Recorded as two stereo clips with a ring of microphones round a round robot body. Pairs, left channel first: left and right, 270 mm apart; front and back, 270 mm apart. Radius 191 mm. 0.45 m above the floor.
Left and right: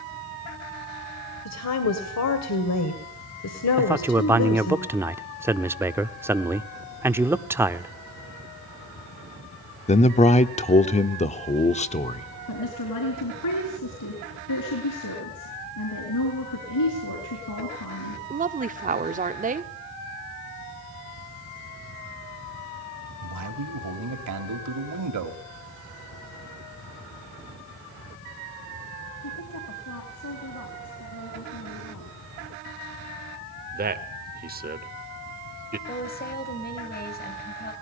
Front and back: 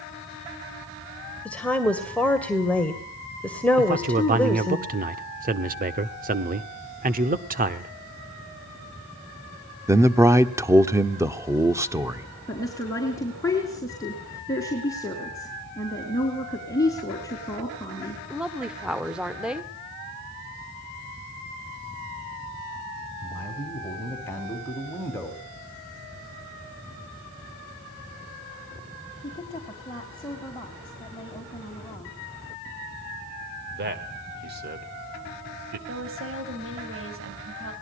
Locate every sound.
1.4 s a woman speaking: 85° left, 2 m
3.8 s a man speaking: 165° right, 0.9 m
9.9 s a man speaking: 115° left, 1.0 m
12.5 s a woman speaking: 80° left, 5 m
18.3 s a woman speaking: 95° right, 0.8 m
23.2 s a man speaking: 85° right, 2.5 m
29.2 s a woman speaking: 75° left, 4 m
33.7 s a man speaking: 135° right, 1.6 m
35.9 s a woman speaking: 145° left, 3.5 m